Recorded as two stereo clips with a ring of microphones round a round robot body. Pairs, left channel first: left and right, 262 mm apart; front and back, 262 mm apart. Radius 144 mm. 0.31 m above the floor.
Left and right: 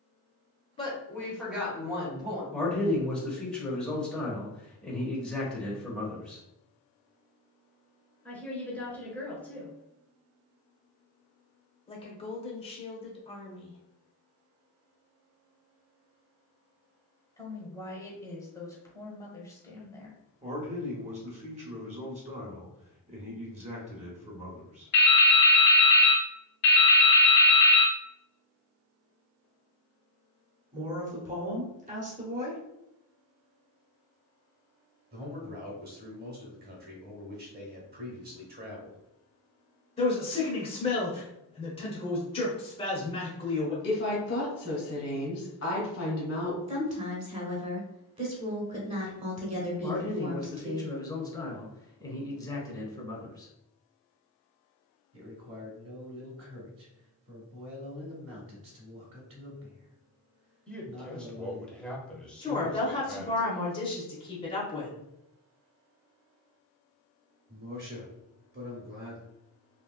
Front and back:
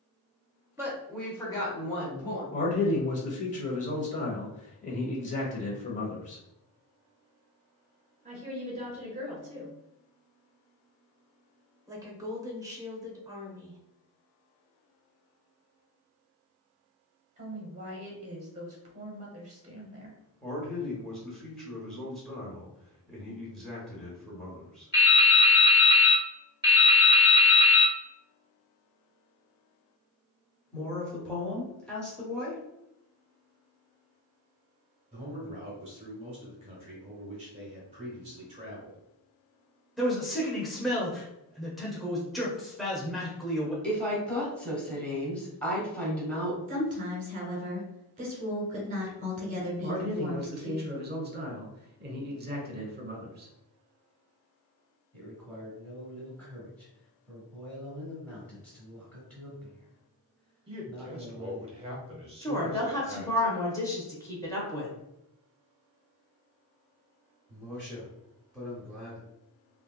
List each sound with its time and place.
0.8 s a woman speaking: 115° left, 1.2 m; by 2.4 s 35° right, 1.5 m
2.5 s a man speaking: 5° left, 1.0 m
8.2 s a woman speaking: 165° left, 1.4 m
11.9 s a woman speaking: 120° left, 0.9 m
17.4 s a woman speaking: 155° left, 0.9 m
20.4 s a man speaking: 85° right, 1.0 m
24.9 s dripping: 100° left, 1.2 m
30.7 s a woman speaking: 85° right, 1.2 m
35.1 s a man speaking: 125° right, 1.1 m
40.0 s a man speaking: 90° left, 0.9 m
43.8 s a woman speaking: 85° left, 1.9 m
46.7 s a woman speaking: 140° right, 1.4 m
49.8 s a man speaking: 160° left, 1.0 m
55.1 s a man speaking: 85° right, 1.3 m
60.7 s a man speaking: 170° left, 1.0 m
62.4 s a woman speaking: 60° left, 1.1 m
67.5 s a man speaking: 80° right, 1.0 m